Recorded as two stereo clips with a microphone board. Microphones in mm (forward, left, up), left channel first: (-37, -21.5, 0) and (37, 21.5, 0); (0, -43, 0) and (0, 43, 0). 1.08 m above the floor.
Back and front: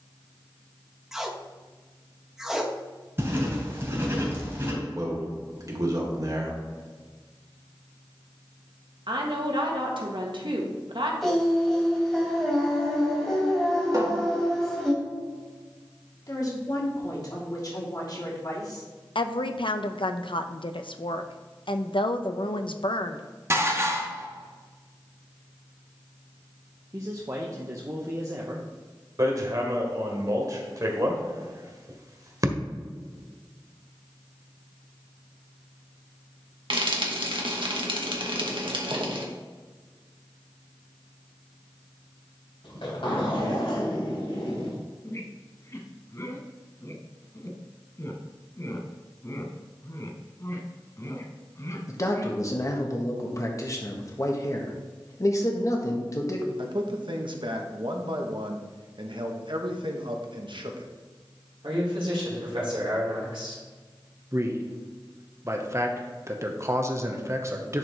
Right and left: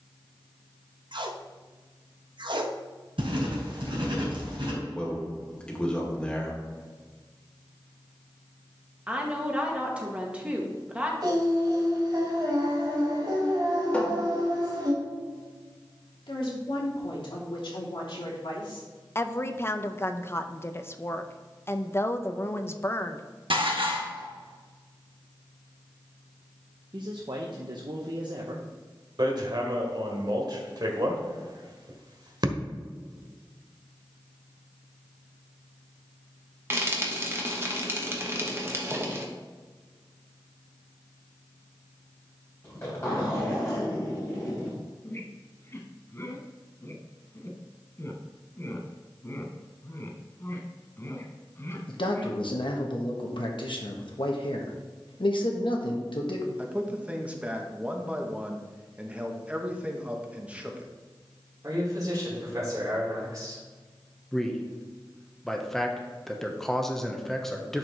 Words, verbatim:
Well, ik was up in there. I knowed I'd ought to run too, but I... There is one point on which I want your advice. Every pound of gun cotton did its work, and though the ruins burned... He's as white and as wolfy as ever. Sledgehammer on mulch, take one. The doctor was an affable local practitioner with white hair, and he said nothing till Dick... I put the things back one by one and held everything up and shook it. Are you a physician, Professor Aronnax? Read. By the fact that their causes and effects are different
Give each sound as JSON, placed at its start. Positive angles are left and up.
{"t": 1.1, "sound": "tape being pulled", "azimuth_deg": 115, "distance_m": 0.8}
{"t": 3.2, "sound": "writing", "azimuth_deg": 90, "distance_m": 3.5}
{"t": 5.0, "sound": "a man speaking", "azimuth_deg": -10, "distance_m": 1.8}
{"t": 9.1, "sound": "a woman speaking", "azimuth_deg": 15, "distance_m": 1.4}
{"t": 11.2, "sound": "singing", "azimuth_deg": 120, "distance_m": 2.0}
{"t": 13.9, "sound": "a cupboard door", "azimuth_deg": -15, "distance_m": 1.8}
{"t": 16.3, "sound": "a woman speaking", "azimuth_deg": -105, "distance_m": 3.0}
{"t": 19.1, "sound": "a woman speaking", "azimuth_deg": -150, "distance_m": 0.6}
{"t": 23.5, "sound": "dishes clattering", "azimuth_deg": 90, "distance_m": 1.0}
{"t": 26.9, "sound": "a man speaking", "azimuth_deg": 80, "distance_m": 0.8}
{"t": 29.2, "sound": "hammering", "azimuth_deg": 70, "distance_m": 1.3}
{"t": 36.7, "sound": "frying", "azimuth_deg": 30, "distance_m": 1.3}
{"t": 42.6, "sound": "a zipper", "azimuth_deg": -145, "distance_m": 3.5}
{"t": 45.0, "sound": "a squeak", "azimuth_deg": -125, "distance_m": 1.1}
{"t": 51.9, "sound": "a man speaking", "azimuth_deg": -100, "distance_m": 1.1}
{"t": 56.6, "sound": "a man speaking", "azimuth_deg": 15, "distance_m": 1.1}
{"t": 61.6, "sound": "a man speaking", "azimuth_deg": 40, "distance_m": 3.0}
{"t": 64.3, "sound": "a man speaking", "azimuth_deg": -5, "distance_m": 1.0}